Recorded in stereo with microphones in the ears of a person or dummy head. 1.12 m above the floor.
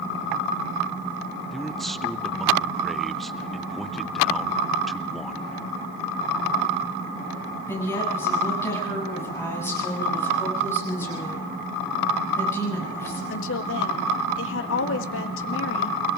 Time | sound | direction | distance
1.5 | a man speaking | centre (ahead or behind) | 0.6 m
7.7 | a woman speaking | 15° left (ahead or behind) | 8 m
13.3 | a woman speaking | 65° left (ahead or behind) | 2 m